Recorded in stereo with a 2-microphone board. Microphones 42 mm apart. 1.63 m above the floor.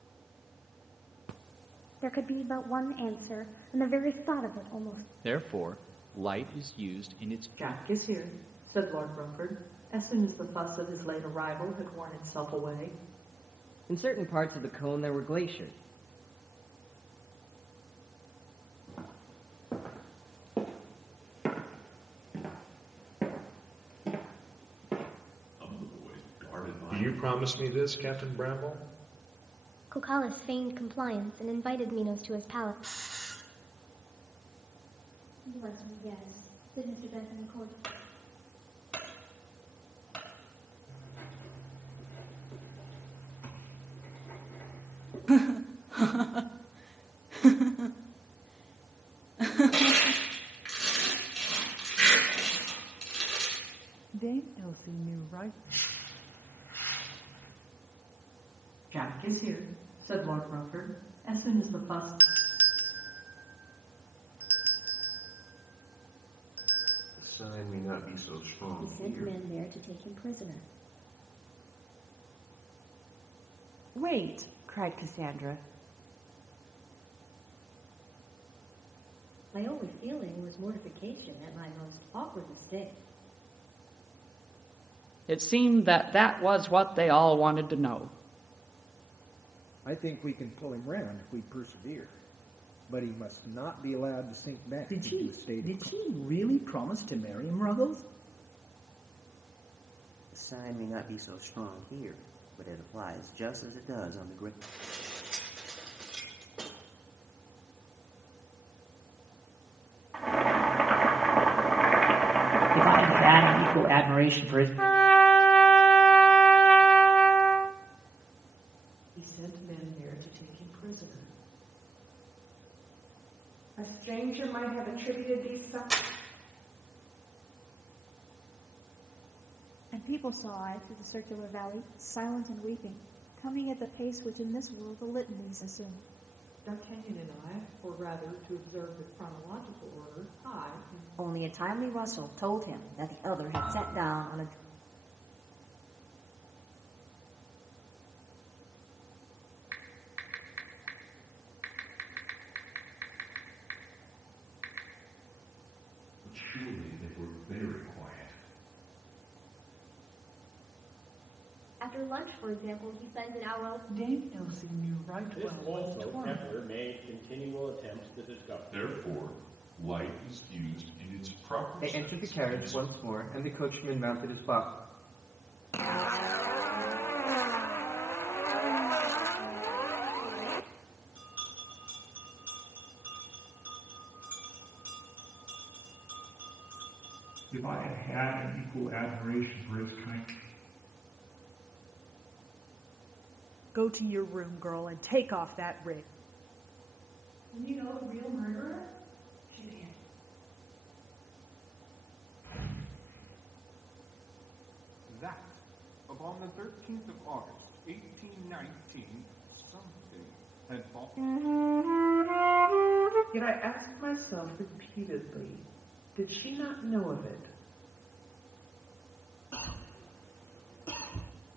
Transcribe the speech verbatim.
There could be but one answer, and the very thought of it almost... Therefore, light is used in its... Jack is here, said Lord Rumford, as soon as the fuss of his late arrival had worn itself away. In certain parts of the cone there were glaciers. Do you promise me this, Captain Bramble? Kokalis feigned compliance and invited Minos to his palace. Let me guess. Did Mister Benson record? Dame Elsie knew right. Jack is here, said Lord Rumford, as soon as the fuss... The sign may not be so strong He sent here. men there to take him prisoner. Wait, cried Cassandra. My only feeling was mortification at my most awkward mistake. It seemed that that was what they all wanted to know. I think we can pull him round if we persevere. But he must not be allowed to sink back did into he, the state Did he really promise to marry him, Ruggles? The sign may not be so strong here, but it applies just as it does on the great... If I had an equal admiration for his... He sent men there to take him prisoner. A stranger might have attributed these signs. And people saw I through the circular valley, silent and weeping, coming at the pace which in this world the litanies assume. D'Artagnan and I, or rather to observe the chronological order, I... Only a timely rustle told him that the other had sat down on a... Surely they were very quiet. After lunch, for example, he spent an hour... Dame Elsie knew right this well. This also Kepler made continual attempts to discover. Therefore, light is used in its proper They sense. Entered the carriage once more, and the coachman mounted his box. If I had had an equal admiration for his kind... Go to your room, girl, and take off that rig. And you know the real murderer? Shoot him. That, upon the thirteenth of August, eighteen nineteen, something had fallen. Yet I asked myself repeatedly, did she not know of it?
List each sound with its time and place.
2.0 s a woman speaking: 55° left (ahead or behind), 0.8 m
5.2 s a man speaking: 20° right (ahead or behind), 0.6 m
7.6 s a woman speaking: 75° right (ahead or behind), 2 m
13.9 s a man speaking: 30° left (ahead or behind), 0.6 m
18.9 s footsteps: 15° left (ahead or behind), 3 m; by 25.1 s 20° right (ahead or behind), 2 m
25.6 s a man speaking: 15° left (ahead or behind), 9 m
26.9 s a man speaking: 15° right (ahead or behind), 2 m
29.9 s a woman speaking: 25° right (ahead or behind), 0.6 m
32.8 s a hiss: centre (ahead or behind), 1.3 m
35.5 s a woman speaking: 60° right (ahead or behind), 3 m
37.8 s a clunk: 20° left (ahead or behind), 4 m
40.9 s writing: 35° left (ahead or behind), 4.5 m
45.3 s laughter: 10° right (ahead or behind), 0.8 m
49.7 s crushing: 15° left (ahead or behind), 6 m
54.1 s a woman speaking: 50° left (ahead or behind), 0.6 m
55.6 s a whoosh: 65° left (ahead or behind), 4 m
58.9 s a woman speaking: 65° right (ahead or behind), 4.5 m
62.2 s a doorbell: 40° right (ahead or behind), 0.6 m
67.2 s a man speaking: 80° left, 2.5 m
68.8 s a woman speaking: 45° left (ahead or behind), 0.8 m
74.0 s a woman speaking: 70° right (ahead or behind), 0.8 m
79.5 s a woman speaking: 60° right (ahead or behind), 1.9 m
85.3 s a man speaking: 20° left (ahead or behind), 0.6 m
89.8 s a man speaking: 75° left (ahead or behind), 0.6 m
94.9 s a man speaking: 70° left (ahead or behind), 0.7 m
100.3 s a man speaking: 70° right (ahead or behind), 0.9 m
104.6 s dishes clattering: 20° right (ahead or behind), 4 m
110.1 s boiling: 5° left (ahead or behind), 1.9 m
112.8 s a man speaking: 70° right (ahead or behind), 1.4 m
114.8 s a trumpet: 25° left (ahead or behind), 0.6 m
119.2 s a woman speaking: 60° right (ahead or behind), 5 m
123.8 s a woman speaking: 60° right (ahead or behind), 8 m
125.9 s crumpling: 10° left (ahead or behind), 2.5 m
129.9 s a woman speaking: 70° left (ahead or behind), 0.8 m
136.7 s a woman speaking: 60° right (ahead or behind), 1.6 m
141.2 s a woman speaking: 75° right (ahead or behind), 1.2 m
143.5 s a thud: 35° right (ahead or behind), 2 m
149.7 s typing on a keyboard: 65° right (ahead or behind), 1.2 m
156.2 s a man speaking: 10° left (ahead or behind), 7 m
161.8 s a woman speaking: 40° right (ahead or behind), 1.8 m
163.9 s a woman speaking: 35° right (ahead or behind), 4 m
165.3 s a man speaking: 30° left (ahead or behind), 2.0 m
168.7 s a man speaking: 15° right (ahead or behind), 4.5 m
171.8 s a man speaking: 50° left (ahead or behind), 1.5 m
175.7 s a zipper: 75° left (ahead or behind), 0.5 m
181.2 s a bell: 50° right (ahead or behind), 3.5 m
187.5 s a man speaking: 60° left (ahead or behind), 7 m
190.3 s a finger snap: 10° left (ahead or behind), 7.5 m
193.8 s a woman speaking: 60° right (ahead or behind), 0.6 m
197.5 s a woman speaking: 50° right (ahead or behind), 9.5 m
202.4 s a thud: 50° left (ahead or behind), 5.5 m
205.1 s a man speaking: 60° right (ahead or behind), 2 m
211.2 s a flute: 40° right (ahead or behind), 0.6 m
213.3 s a woman speaking: 35° left (ahead or behind), 2.5 m
219.5 s a cough: 55° left (ahead or behind), 1.0 m